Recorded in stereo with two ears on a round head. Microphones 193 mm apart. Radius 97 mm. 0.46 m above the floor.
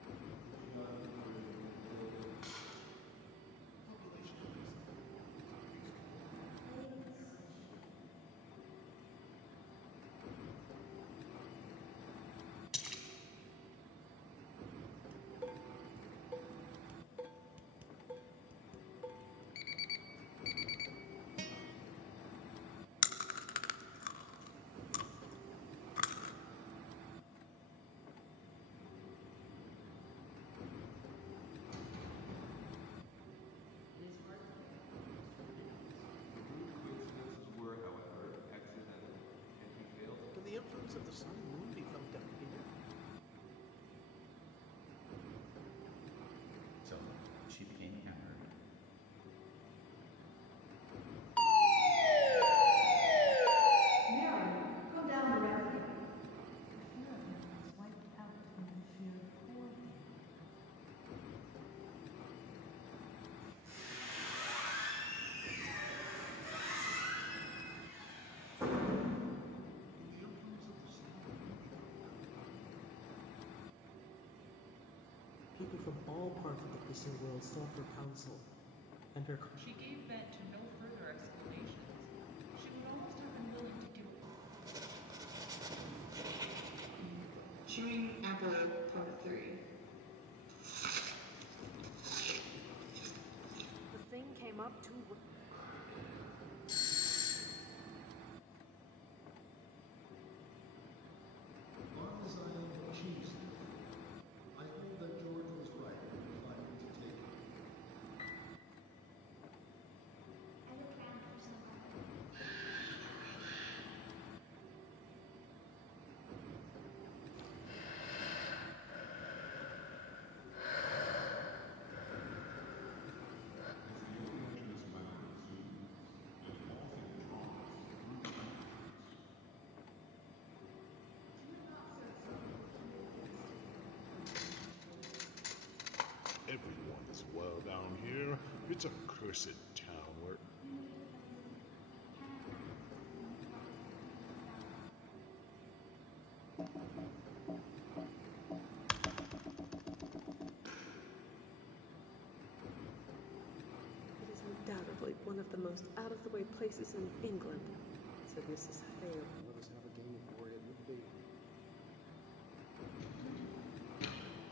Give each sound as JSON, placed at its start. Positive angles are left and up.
{"t": 0.5, "sound": "a man speaking", "side_deg": -70, "distance_m": 9.5}
{"t": 2.4, "sound": "a gunshot", "side_deg": 0, "distance_m": 4.0}
{"t": 3.9, "sound": "a man speaking", "side_deg": 45, "distance_m": 7.5}
{"t": 6.7, "sound": "a woman speaking", "side_deg": -40, "distance_m": 8.0}
{"t": 12.7, "sound": "a splash", "side_deg": 0, "distance_m": 2.5}
{"t": 15.1, "sound": "dishes clattering", "side_deg": -5, "distance_m": 0.6}
{"t": 19.6, "sound": "an alarm clock", "side_deg": 65, "distance_m": 0.6}
{"t": 21.4, "sound": "a guitar", "side_deg": -35, "distance_m": 1.0}
{"t": 23.0, "sound": "chewing", "side_deg": 40, "distance_m": 0.7}
{"t": 28.4, "sound": "a sliding door", "side_deg": -45, "distance_m": 4.5}
{"t": 32.5, "sound": "a splash", "side_deg": -55, "distance_m": 3.5}
{"t": 33.9, "sound": "a woman speaking", "side_deg": -55, "distance_m": 5.0}
{"t": 36.3, "sound": "a man speaking", "side_deg": 10, "distance_m": 3.5}
{"t": 40.3, "sound": "a man speaking", "side_deg": 0, "distance_m": 1.2}
{"t": 46.9, "sound": "a man speaking", "side_deg": -55, "distance_m": 2.5}
{"t": 51.4, "sound": "a fire alarm", "side_deg": 5, "distance_m": 3.0}
{"t": 54.1, "sound": "a woman speaking", "side_deg": -35, "distance_m": 8.5}
{"t": 56.8, "sound": "a woman speaking", "side_deg": 5, "distance_m": 2.5}
{"t": 63.4, "sound": "a squeak", "side_deg": -10, "distance_m": 9.0}
{"t": 70.0, "sound": "a man speaking", "side_deg": -75, "distance_m": 3.5}
{"t": 75.5, "sound": "a woman speaking", "side_deg": 25, "distance_m": 1.2}
{"t": 79.6, "sound": "a woman speaking", "side_deg": -50, "distance_m": 2.5}
{"t": 84.2, "sound": "writing", "side_deg": -20, "distance_m": 1.4}
{"t": 87.0, "sound": "chewing", "side_deg": -45, "distance_m": 1.4}
{"t": 93.9, "sound": "a woman speaking", "side_deg": -10, "distance_m": 0.9}
{"t": 95.2, "sound": "whispering", "side_deg": -30, "distance_m": 6.0}
{"t": 96.7, "sound": "a doorbell", "side_deg": 20, "distance_m": 1.4}
{"t": 101.9, "sound": "a man speaking", "side_deg": -50, "distance_m": 4.5}
{"t": 108.2, "sound": "a piano", "side_deg": 30, "distance_m": 2.0}
{"t": 110.7, "sound": "a woman speaking", "side_deg": -40, "distance_m": 4.5}
{"t": 112.3, "sound": "a shout", "side_deg": -70, "distance_m": 4.0}
{"t": 117.3, "sound": "breathing", "side_deg": 40, "distance_m": 1.7}
{"t": 123.8, "sound": "a man speaking", "side_deg": 30, "distance_m": 7.5}
{"t": 128.2, "sound": "a pop", "side_deg": 10, "distance_m": 4.5}
{"t": 131.4, "sound": "a woman speaking", "side_deg": -40, "distance_m": 5.0}
{"t": 134.3, "sound": "cutlery clinking", "side_deg": 45, "distance_m": 0.8}
{"t": 136.5, "sound": "a man speaking", "side_deg": 35, "distance_m": 0.8}
{"t": 140.6, "sound": "a woman speaking", "side_deg": 10, "distance_m": 3.5}
{"t": 146.6, "sound": "typing on a keyboard", "side_deg": 5, "distance_m": 0.5}
{"t": 150.7, "sound": "hammering", "side_deg": -60, "distance_m": 9.0}
{"t": 154.2, "sound": "a woman speaking", "side_deg": 10, "distance_m": 1.0}
{"t": 159.3, "sound": "a man speaking", "side_deg": -20, "distance_m": 1.1}
{"t": 163.0, "sound": "a drawer", "side_deg": 90, "distance_m": 2.5}